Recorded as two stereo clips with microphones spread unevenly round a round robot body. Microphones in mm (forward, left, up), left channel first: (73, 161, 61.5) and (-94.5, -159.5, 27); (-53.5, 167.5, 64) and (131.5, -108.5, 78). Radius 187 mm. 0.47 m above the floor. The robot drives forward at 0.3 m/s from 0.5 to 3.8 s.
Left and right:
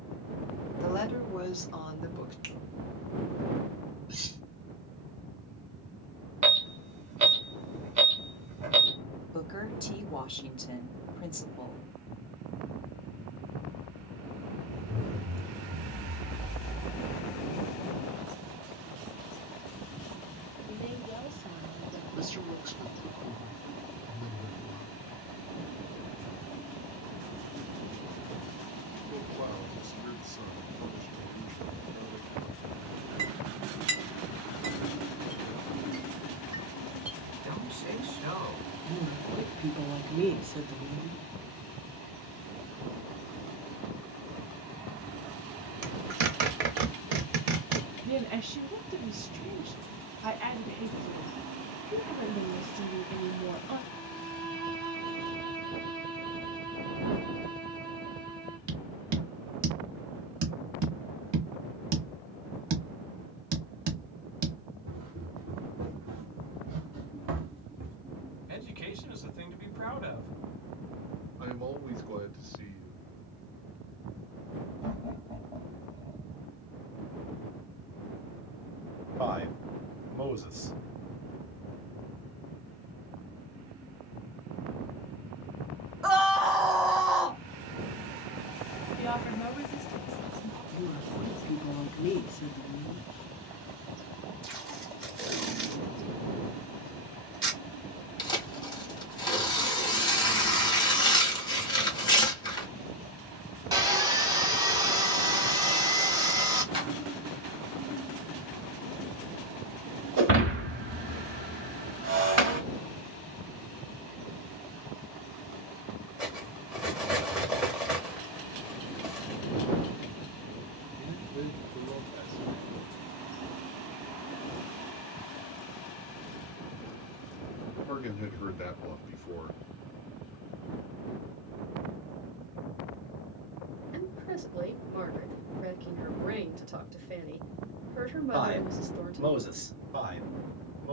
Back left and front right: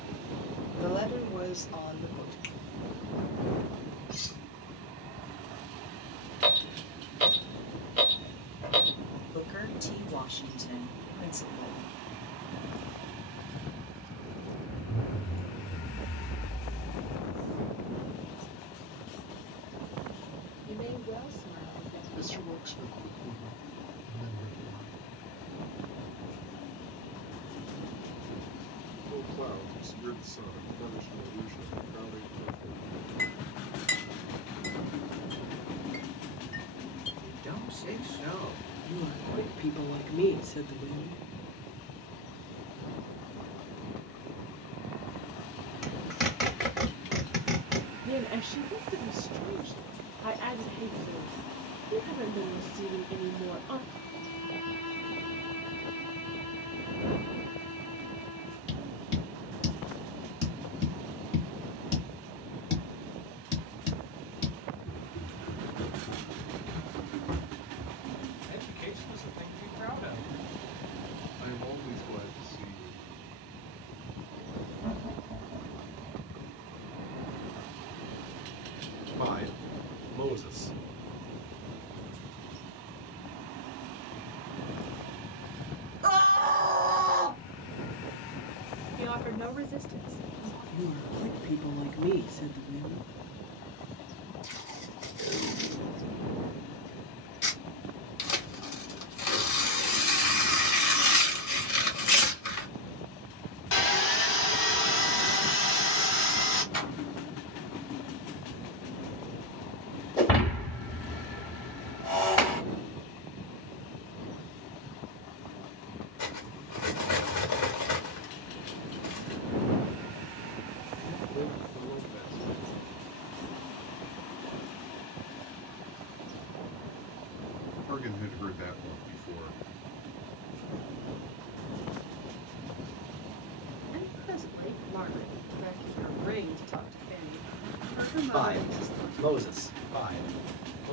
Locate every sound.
0.8 s a woman speaking: 55° left, 1.2 m; by 2.3 s 90° left, 1.2 m
2.4 s a finger snap: 170° left, 0.7 m
4.1 s cutlery clinking: 170° left, 1.2 m
6.4 s an alarm: 95° right, 1.8 m
9.3 s a woman speaking: 140° left, 0.9 m
14.7 s a zipper: 170° right, 1.7 m
20.7 s a woman speaking: 175° right, 1.1 m
22.1 s a man speaking: 160° right, 2.0 m
29.1 s a man speaking: 85° right, 1.3 m
33.2 s a clink: 155° right, 1.6 m
37.2 s a man speaking: 110° right, 1.5 m
38.9 s a woman speaking: straight behind, 0.9 m
45.8 s a zipper: 145° right, 1.0 m
48.0 s a woman speaking: 90° right, 1.3 m
53.9 s a violin: 170° left, 1.2 m
58.7 s tapping: 165° right, 1.2 m
64.9 s footsteps: 175° right, 1.9 m; by 68.0 s 70° right, 0.6 m
68.5 s a man speaking: 175° right, 2 m
71.4 s a man speaking: 120° right, 1.5 m
74.8 s laughter: 80° right, 1.4 m
79.2 s a man speaking: 55° right, 1.0 m
86.0 s a scream: 50° right, 0.8 m
89.0 s a woman speaking: 35° right, 1.0 m
90.7 s a woman speaking: 85° left, 0.8 m
94.4 s tape being pulled: 175° right, 1.5 m
98.2 s tearing paper: 145° left, 1.1 m
103.7 s sawing: 170° left, 0.8 m
106.7 s a clap: 175° left, 1.4 m
110.2 s breaking glass: 160° right, 1.6 m
116.2 s cutlery clinking: 155° left, 1.0 m
121.0 s a man speaking: 175° right, 1.1 m
127.9 s a man speaking: 130° left, 1.4 m
133.9 s a woman speaking: 80° right, 0.9 m
138.3 s a man speaking: 90° right, 1.4 m
139.9 s a man speaking: straight behind, 1.9 m